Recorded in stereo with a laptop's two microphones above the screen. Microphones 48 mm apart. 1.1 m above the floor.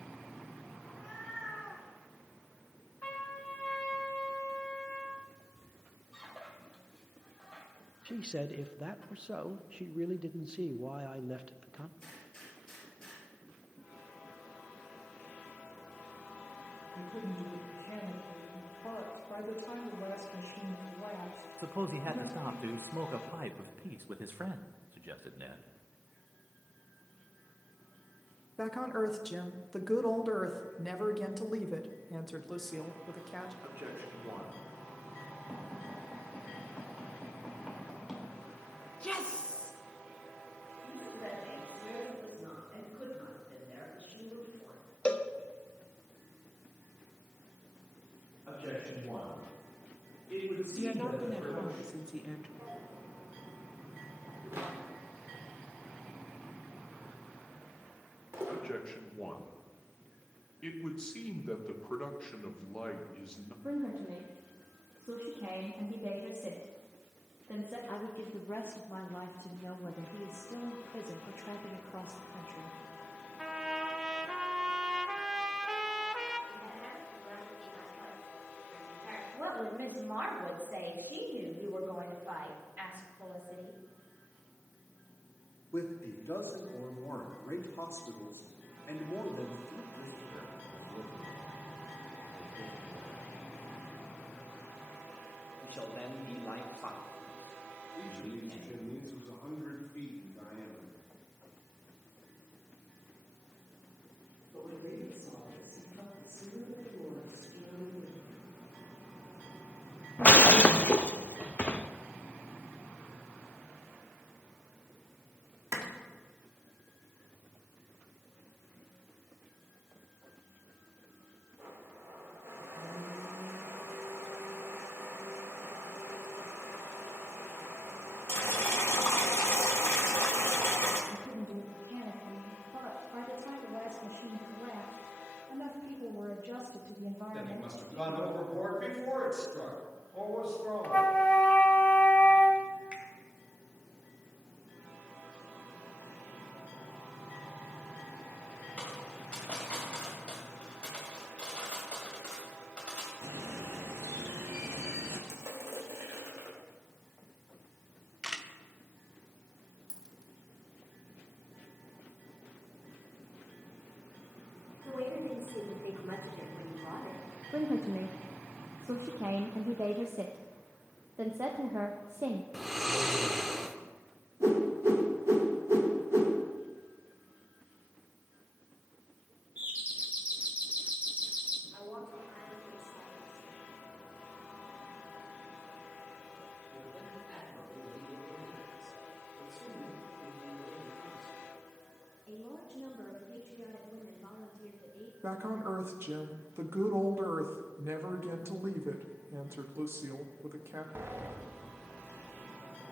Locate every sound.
0.8 s a cat meowing: 15° left (ahead or behind), 4 m
3.0 s a trumpet: 35° left (ahead or behind), 3.5 m
5.5 s a squeak: 5° left (ahead or behind), 2.5 m
8.1 s a man speaking: 15° right (ahead or behind), 0.6 m
12.0 s a gunshot: 10° left (ahead or behind), 5 m
16.9 s a woman speaking: 70° left (ahead or behind), 1.9 m
21.6 s a man speaking: 45° right (ahead or behind), 0.6 m
28.6 s a woman speaking: 5° left (ahead or behind), 0.7 m
33.6 s a man speaking: 55° right (ahead or behind), 2.5 m
35.5 s tapping: 10° right (ahead or behind), 2 m
39.0 s a woman speaking: 25° left (ahead or behind), 1.4 m
40.8 s a woman speaking: 30° right (ahead or behind), 6 m
45.0 s a cowbell: 25° left (ahead or behind), 0.5 m
48.5 s a man speaking: 30° right (ahead or behind), 3.5 m
50.8 s a woman speaking: 10° right (ahead or behind), 1.7 m
52.6 s a drawer: 65° right (ahead or behind), 1.7 m
58.5 s a man speaking: 15° left (ahead or behind), 1.0 m
63.6 s a woman speaking: 45° right (ahead or behind), 1.8 m
67.9 s a woman speaking: 50° left (ahead or behind), 0.8 m
73.4 s a trumpet: 10° right (ahead or behind), 0.8 m
76.5 s a woman speaking: centre (ahead or behind), 4.5 m
79.3 s a woman speaking: 40° right (ahead or behind), 3.5 m
85.7 s a man speaking: 65° left (ahead or behind), 1.8 m
89.9 s a man speaking: 65° right (ahead or behind), 3 m
95.6 s a man speaking: 35° left (ahead or behind), 1.5 m
98.0 s a man speaking: 35° left (ahead or behind), 2.5 m
104.5 s a woman speaking: 75° right (ahead or behind), 3.5 m
110.2 s breaking glass: 35° left (ahead or behind), 0.6 m
115.7 s a clap: 85° right, 1.7 m
121.6 s a blender: 55° right (ahead or behind), 1.8 m
128.3 s boiling: 70° left (ahead or behind), 1.7 m
131.1 s a woman speaking: 65° right (ahead or behind), 1.2 m
137.3 s a woman speaking: centre (ahead or behind), 3.5 m
140.8 s a flute: 35° left (ahead or behind), 0.8 m
142.9 s a finger snap: 25° right (ahead or behind), 3 m
148.8 s a dropped coin: 20° left (ahead or behind), 2.5 m
153.2 s a bird: 65° right (ahead or behind), 2.5 m
155.3 s crushing: 85° right, 3 m
158.2 s a camera shutter: 15° right (ahead or behind), 0.6 m
159.9 s a dropped coin: 15° right (ahead or behind), 0.6 m
164.8 s a woman speaking: 55° right (ahead or behind), 2.5 m
167.5 s a woman speaking: 55° right (ahead or behind), 0.6 m
172.5 s snoring: 5° right (ahead or behind), 1.0 m
174.4 s a whoosh: 70° right (ahead or behind), 1.6 m
179.6 s a doorbell: 30° right (ahead or behind), 1.4 m
181.7 s a woman speaking: 20° right (ahead or behind), 5 m
186.7 s a man speaking: 10° left (ahead or behind), 5.5 m
192.3 s a woman speaking: 20° left (ahead or behind), 1.2 m
195.2 s a woman speaking: 55° right (ahead or behind), 1.3 m
200.9 s a sliding door: 55° right (ahead or behind), 0.6 m